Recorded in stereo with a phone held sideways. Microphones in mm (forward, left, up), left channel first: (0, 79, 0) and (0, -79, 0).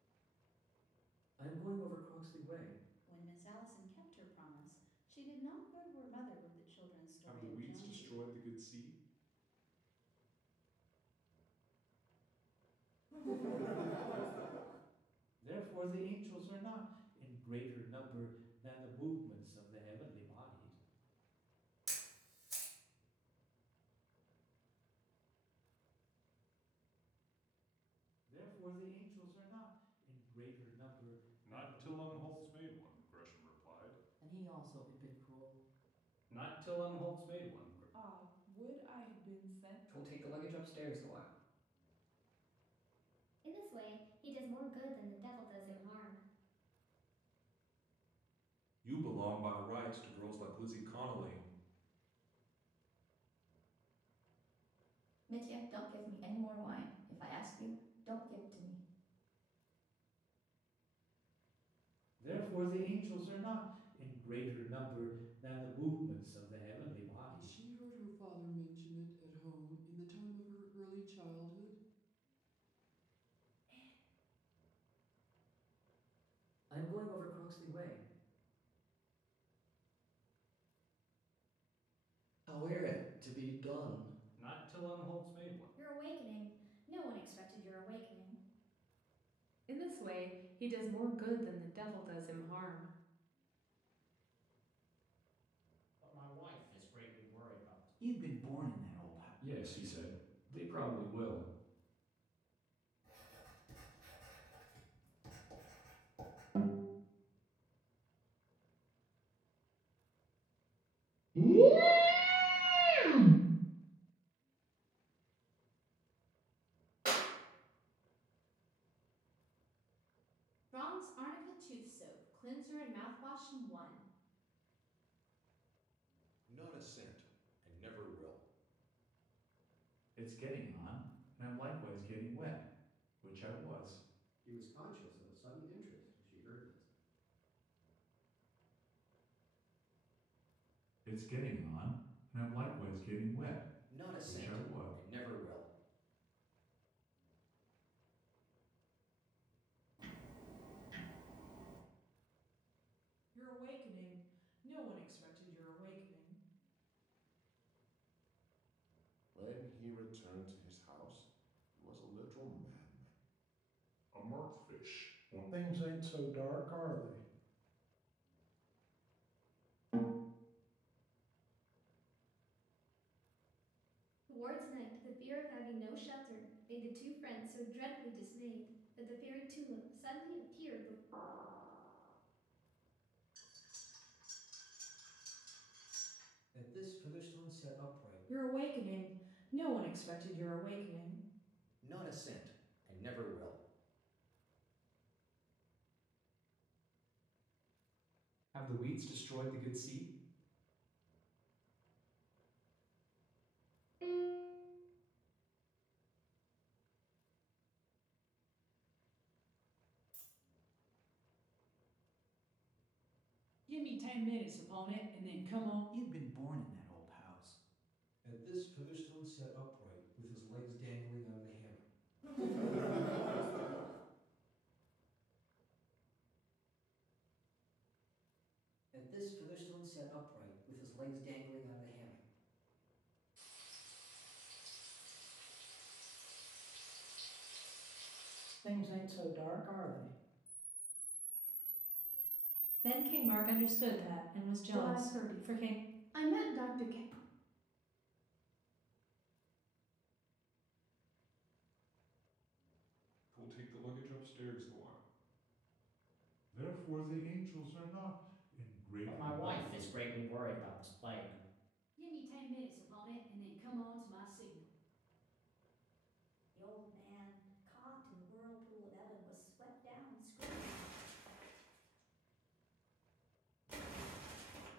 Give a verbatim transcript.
I am going over Croxley Way. When Miss Allison kept her promise, she did not go to her mother with the children's story. Have the weeds destroyed the good seed? Therefore the angels are not in greater number than the movements of the heavenly bodies. Therefore the angels are not in greater number. Not until Umholtz made one, Gresham replied. And he also a bit cruel. Not until Umholtz made one. Ah, uh, would I have been sent? We'll take the luggage upstairs a while. In this way, he does more good than the devil does him harm. You belong by rights to girls like Lizzie Connolly. Mitya, don't give me any more wine. If I ask you, don't give it to me. Therefore the angels are not in greater number than the movements of the heavenly bodies. She heard her father mention it at home in the time of her early childhood. I am going over Croxley Way. How were it to be done? Not till Umholtz made one. Your awakening. No one expected your awakening. In this way, he does more good than the devil does him harm. But my wife is greatly worried about it. You've been born in that old house. Yes, he said. They probably will. Braun's Arnica Tooth Soap, Cleanser and Mouthwash in one. Not a cent, and never will. It's getting on, and I'm likewise getting wet, which I was. He was conscious of a sudden interest as she heard this. It's getting on, and I'm likewise getting wet. Not a cent, and never will. Your awakening. No one expected your awakening. When he returned to his house, he was a literal madman. A mirthfish. Well, things ain't so dark, are they? Towards night, the fear of having no shelter made the two friends so dreadfully dismayed that the fairy Tulip suddenly appeared before. At this, Featherstone sat upright. Your awakening. No one expected your awakening. Not a cent, and never will. Have the weeds destroyed the good seed? Give me ten minutes upon it, and then come on. You've been born in that old house. At this, Featherstone sat upright, with his legs dangling out of the hammock. At this, Featherstone sat upright, with his legs dangling out of the hammock. Things ain't so dark, are they? Then King Mark understood that and was jealous well, for King. I met Doctor K. We'll take the luggage upstairs a while. Therefore the angels are not in great. But my wife is greatly worried about this plague. Give me ten minutes upon it, and then come on to my signal. The old man, caught in the whirlpool of Ellen, was swept down, screaming.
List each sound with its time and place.
1.4 s a man speaking: 60° right (ahead or behind), 1.3 m
3.1 s a woman speaking: 50° left (ahead or behind), 0.5 m
7.3 s a man speaking: 50° right (ahead or behind), 0.8 m
13.1 s laughter: 15° left (ahead or behind), 0.8 m
15.4 s a man speaking: 40° right (ahead or behind), 0.7 m
21.9 s a camera shutter: centre (ahead or behind), 0.9 m
28.3 s a man speaking: 60° right (ahead or behind), 1.1 m
31.4 s a man speaking: 5° left (ahead or behind), 0.6 m
34.2 s a woman speaking: 25° right (ahead or behind), 0.7 m
36.3 s a man speaking: 65° right (ahead or behind), 1.1 m
37.9 s a woman speaking: 35° right (ahead or behind), 0.6 m
39.9 s a man speaking: centre (ahead or behind), 0.9 m
43.4 s a woman speaking: 35° right (ahead or behind), 0.7 m
48.8 s a man speaking: 70° right (ahead or behind), 0.7 m
55.3 s a woman speaking: 35° right (ahead or behind), 1.2 m
62.2 s a man speaking: 70° right (ahead or behind), 0.7 m
67.3 s a woman speaking: 20° right (ahead or behind), 0.6 m
73.7 s whispering: 55° right (ahead or behind), 1.0 m
76.7 s a man speaking: 25° right (ahead or behind), 1.0 m
82.5 s a man speaking: 70° right (ahead or behind), 0.8 m
84.4 s a man speaking: 5° left (ahead or behind), 1.1 m
85.8 s a woman speaking: 10° right (ahead or behind), 1.0 m
89.7 s a woman speaking: 70° right (ahead or behind), 0.5 m
96.0 s a man speaking: 75° right (ahead or behind), 1.9 m
98.0 s a man speaking: 30° right (ahead or behind), 1.0 m
99.4 s a man speaking: 80° right, 1.3 m
103.0 s writing: 70° right (ahead or behind), 1.2 m
106.5 s a guitar: 30° right (ahead or behind), 0.5 m
111.3 s a scream: 80° right, 1.3 m
117.0 s a clap: 65° right (ahead or behind), 1.5 m
120.7 s a woman speaking: 65° right (ahead or behind), 1.0 m
126.5 s a man speaking: 45° right (ahead or behind), 0.5 m
130.2 s a man speaking: 65° right (ahead or behind), 1.5 m
134.4 s a man speaking: 75° right (ahead or behind), 1.4 m
141.1 s a man speaking: 80° right, 1.9 m
143.9 s a man speaking: 35° right (ahead or behind), 0.9 m
150.0 s ticking: 25° right (ahead or behind), 0.6 m
153.3 s a woman speaking: 35° right (ahead or behind), 1.0 m
159.3 s a man speaking: 40° right (ahead or behind), 0.5 m
164.1 s a man speaking: 25° right (ahead or behind), 1.1 m
165.5 s a man speaking: 25° right (ahead or behind), 0.6 m
169.9 s a guitar: 10° right (ahead or behind), 0.9 m
174.3 s a woman speaking: 85° right, 1.0 m
181.1 s an explosion: 35° right (ahead or behind), 1.3 m
183.3 s cutlery clinking: 65° right (ahead or behind), 1.3 m
186.5 s a man speaking: 80° right, 1.9 m
188.3 s a woman speaking: 40° right (ahead or behind), 1.2 m
191.8 s a man speaking: 25° right (ahead or behind), 0.6 m
198.5 s a man speaking: 35° right (ahead or behind), 0.9 m
204.0 s a piano: 65° right (ahead or behind), 1.1 m
210.1 s a dropped coin: 10° right (ahead or behind), 1.3 m
213.7 s a woman speaking: 40° right (ahead or behind), 0.5 m
215.9 s a man speaking: centre (ahead or behind), 0.6 m
218.2 s a man speaking: 75° right (ahead or behind), 1.9 m
222.2 s laughter: 5° right (ahead or behind), 0.9 m
228.9 s a man speaking: 65° right (ahead or behind), 1.1 m
233.4 s frying: 55° right (ahead or behind), 1.1 m
238.6 s a man speaking: 35° right (ahead or behind), 1.0 m
240.5 s a camera shutter: 50° right (ahead or behind), 1.9 m
242.8 s a woman speaking: 55° right (ahead or behind), 0.5 m
244.7 s a woman speaking: 15° right (ahead or behind), 0.7 m
247.1 s tapping: 80° right, 1.5 m
253.3 s a man speaking: 60° right (ahead or behind), 1.6 m
256.5 s a man speaking: 85° right, 1.7 m
259.1 s a man speaking: 45° right (ahead or behind), 1.1 m
262.0 s a woman speaking: 70° right (ahead or behind), 1.2 m
266.6 s a woman speaking: 80° right, 1.7 m
270.4 s an explosion: 10° right (ahead or behind), 0.7 m